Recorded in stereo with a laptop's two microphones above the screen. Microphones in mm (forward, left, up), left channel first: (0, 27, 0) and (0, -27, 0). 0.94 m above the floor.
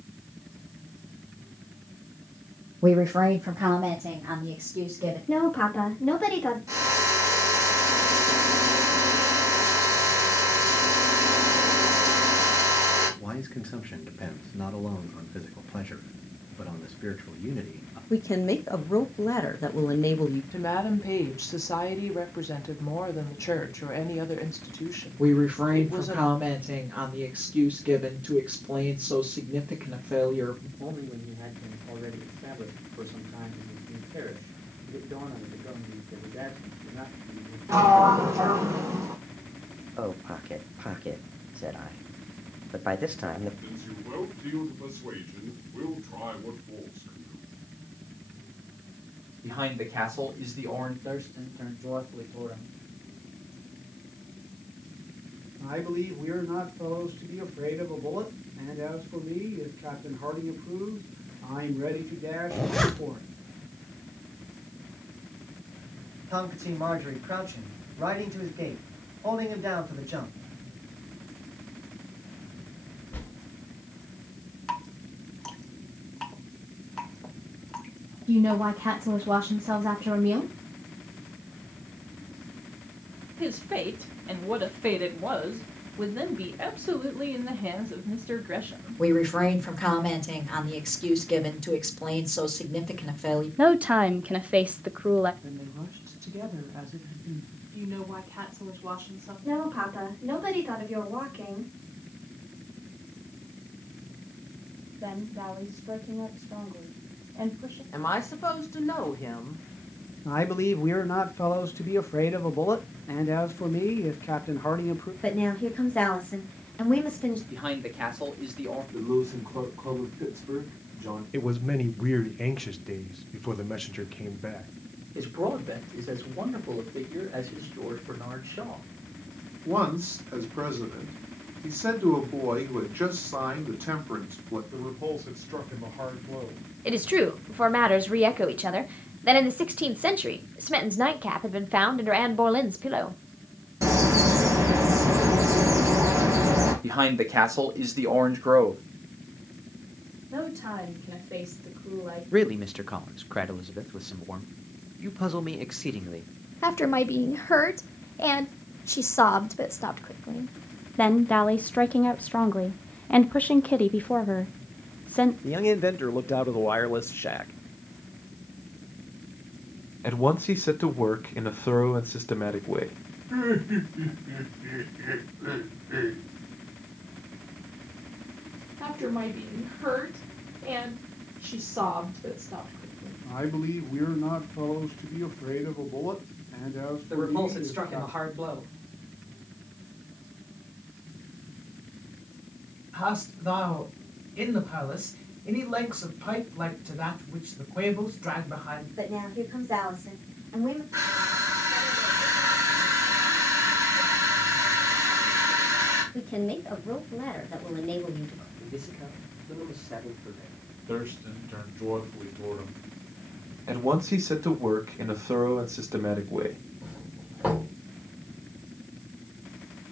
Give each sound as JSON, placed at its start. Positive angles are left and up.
{"t": 2.8, "sound": "a woman speaking", "side_deg": -70, "distance_m": 0.6}
{"t": 5.3, "sound": "a woman speaking", "side_deg": 25, "distance_m": 1.9}
{"t": 6.7, "sound": "a drill", "side_deg": -85, "distance_m": 4.5}
{"t": 13.2, "sound": "a man speaking", "side_deg": 25, "distance_m": 1.2}
{"t": 18.1, "sound": "a woman speaking", "side_deg": 65, "distance_m": 0.9}
{"t": 20.5, "sound": "a woman speaking", "side_deg": 65, "distance_m": 1.2}
{"t": 25.2, "sound": "a woman speaking", "side_deg": -30, "distance_m": 1.3}
{"t": 30.8, "sound": "a man speaking", "side_deg": -80, "distance_m": 4.0}
{"t": 37.7, "sound": "a sliding door", "side_deg": -60, "distance_m": 1.2}
{"t": 40.0, "sound": "a man speaking", "side_deg": -25, "distance_m": 1.2}
{"t": 43.6, "sound": "a man speaking", "side_deg": -50, "distance_m": 3.0}
{"t": 49.4, "sound": "a man speaking", "side_deg": -75, "distance_m": 2.5}
{"t": 51.0, "sound": "a man speaking", "side_deg": -75, "distance_m": 3.5}
{"t": 55.6, "sound": "a man speaking", "side_deg": -85, "distance_m": 3.0}
{"t": 62.5, "sound": "a zipper", "side_deg": 5, "distance_m": 0.8}
{"t": 66.3, "sound": "a man speaking", "side_deg": -70, "distance_m": 4.0}
{"t": 73.1, "sound": "a whoosh", "side_deg": 35, "distance_m": 0.8}
{"t": 74.7, "sound": "dripping", "side_deg": 10, "distance_m": 1.7}
{"t": 78.3, "sound": "a woman speaking", "side_deg": -65, "distance_m": 1.6}
{"t": 83.4, "sound": "a woman speaking", "side_deg": -35, "distance_m": 1.1}
{"t": 89.0, "sound": "a woman speaking", "side_deg": 5, "distance_m": 2.0}
{"t": 93.6, "sound": "a woman speaking", "side_deg": -25, "distance_m": 0.7}
{"t": 95.4, "sound": "a woman speaking", "side_deg": -60, "distance_m": 1.7}
{"t": 97.7, "sound": "a woman speaking", "side_deg": -60, "distance_m": 5.0}
{"t": 99.4, "sound": "a woman speaking", "side_deg": -30, "distance_m": 3.5}
{"t": 105.0, "sound": "a woman speaking", "side_deg": -80, "distance_m": 4.5}
{"t": 107.9, "sound": "a woman speaking", "side_deg": 55, "distance_m": 1.1}
{"t": 110.2, "sound": "a man speaking", "side_deg": 55, "distance_m": 0.9}
{"t": 115.2, "sound": "a woman speaking", "side_deg": 25, "distance_m": 1.6}
{"t": 117.5, "sound": "a man speaking", "side_deg": -20, "distance_m": 1.9}
{"t": 118.9, "sound": "a man speaking", "side_deg": -65, "distance_m": 3.0}
{"t": 121.3, "sound": "a man speaking", "side_deg": 5, "distance_m": 0.7}
{"t": 125.2, "sound": "a man speaking", "side_deg": -75, "distance_m": 3.0}
{"t": 129.7, "sound": "a man speaking", "side_deg": -45, "distance_m": 1.5}
{"t": 134.7, "sound": "a man speaking", "side_deg": -75, "distance_m": 4.0}
{"t": 136.8, "sound": "a woman speaking", "side_deg": -30, "distance_m": 0.7}
{"t": 143.8, "sound": "a bird", "side_deg": -70, "distance_m": 3.0}
{"t": 146.8, "sound": "a man speaking", "side_deg": -70, "distance_m": 1.0}
{"t": 150.3, "sound": "a woman speaking", "side_deg": -80, "distance_m": 3.0}
{"t": 152.3, "sound": "a man speaking", "side_deg": -10, "distance_m": 0.8}
{"t": 156.6, "sound": "a woman speaking", "side_deg": 50, "distance_m": 0.7}
{"t": 161.0, "sound": "a woman speaking", "side_deg": 25, "distance_m": 0.5}
{"t": 165.4, "sound": "a man speaking", "side_deg": 45, "distance_m": 0.5}
{"t": 170.0, "sound": "a man speaking", "side_deg": 40, "distance_m": 0.6}
{"t": 173.3, "sound": "laughter", "side_deg": -50, "distance_m": 2.5}
{"t": 178.8, "sound": "a woman speaking", "side_deg": -45, "distance_m": 2.0}
{"t": 183.2, "sound": "a man speaking", "side_deg": 65, "distance_m": 1.3}
{"t": 187.1, "sound": "a man speaking", "side_deg": -40, "distance_m": 3.0}
{"t": 192.9, "sound": "a man speaking", "side_deg": -25, "distance_m": 3.5}
{"t": 199.0, "sound": "a woman speaking", "side_deg": -75, "distance_m": 4.5}
{"t": 200.9, "sound": "crushing", "side_deg": -80, "distance_m": 4.5}
{"t": 206.1, "sound": "a woman speaking", "side_deg": 25, "distance_m": 1.4}
{"t": 208.6, "sound": "a man speaking", "side_deg": -15, "distance_m": 2.5}
{"t": 210.9, "sound": "a man speaking", "side_deg": -50, "distance_m": 3.0}
{"t": 213.7, "sound": "a man speaking", "side_deg": -65, "distance_m": 1.5}
{"t": 216.8, "sound": "a doorbell", "side_deg": -30, "distance_m": 3.0}